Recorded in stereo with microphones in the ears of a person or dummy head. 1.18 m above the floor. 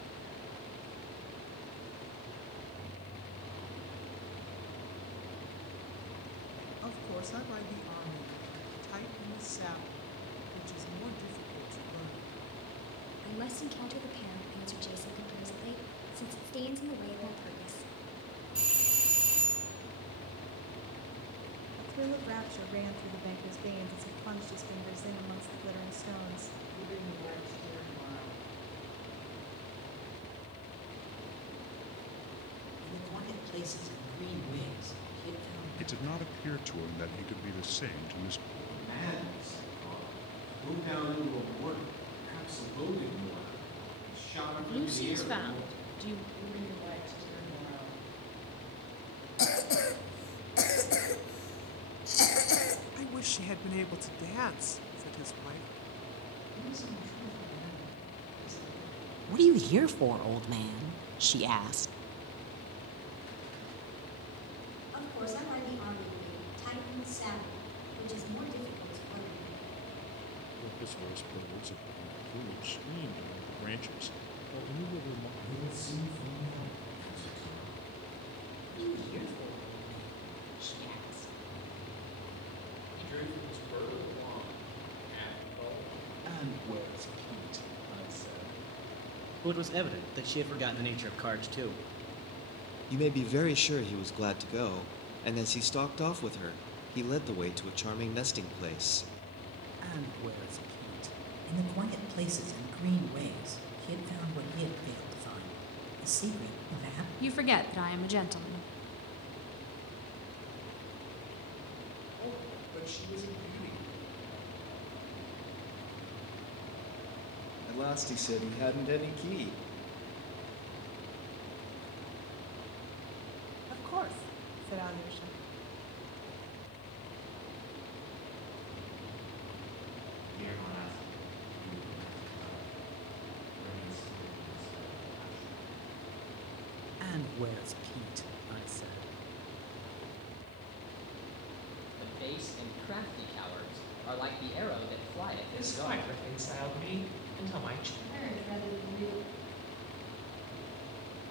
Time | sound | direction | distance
6.8 | a woman speaking | 60° left (ahead or behind) | 1.4 m
13.2 | a woman speaking | 45° left (ahead or behind) | 2 m
18.6 | a doorbell | 5° right (ahead or behind) | 2.5 m
21.8 | a woman speaking | 55° right (ahead or behind) | 1.0 m
26.7 | a woman speaking | 20° left (ahead or behind) | 9.5 m
32.8 | a man speaking | 35° left (ahead or behind) | 4 m
35.8 | a man speaking | 40° left (ahead or behind) | 0.5 m
38.5 | a man speaking | 25° left (ahead or behind) | 8 m
44.6 | a woman speaking | 10° left (ahead or behind) | 1.2 m
46.4 | a woman speaking | 15° right (ahead or behind) | 6 m
49.4 | a cough | 65° left (ahead or behind) | 1.2 m
53.0 | a woman speaking | 70° left (ahead or behind) | 0.5 m
56.5 | a woman speaking | 65° left (ahead or behind) | 5 m
59.3 | a woman speaking | 80° right | 0.5 m
64.9 | a woman speaking | 70° left (ahead or behind) | 5 m
70.6 | a man speaking | 40° left (ahead or behind) | 0.7 m
75.4 | a man speaking | 35° left (ahead or behind) | 9 m
78.7 | a woman speaking | 50° left (ahead or behind) | 4.5 m
83.0 | a man speaking | 65° left (ahead or behind) | 5 m
86.2 | a man speaking | 35° right (ahead or behind) | 2 m
89.4 | a man speaking | 20° right (ahead or behind) | 1.0 m
92.9 | a man speaking | 30° left (ahead or behind) | 0.5 m
99.8 | a man speaking | 50° right (ahead or behind) | 1.0 m
101.5 | a man speaking | 50° right (ahead or behind) | 2 m
107.2 | a woman speaking | 70° left (ahead or behind) | 0.9 m
112.2 | a woman speaking | 55° left (ahead or behind) | 3.5 m
117.7 | a man speaking | 45° left (ahead or behind) | 1.4 m
123.7 | a woman speaking | 20° right (ahead or behind) | 1.4 m
130.2 | a man speaking | 35° left (ahead or behind) | 9.5 m
137.0 | a man speaking | 55° right (ahead or behind) | 0.7 m
142.0 | a man speaking | 30° left (ahead or behind) | 1.5 m
145.5 | a woman speaking | 10° left (ahead or behind) | 5.5 m
148.0 | a woman speaking | centre (ahead or behind) | 6.5 m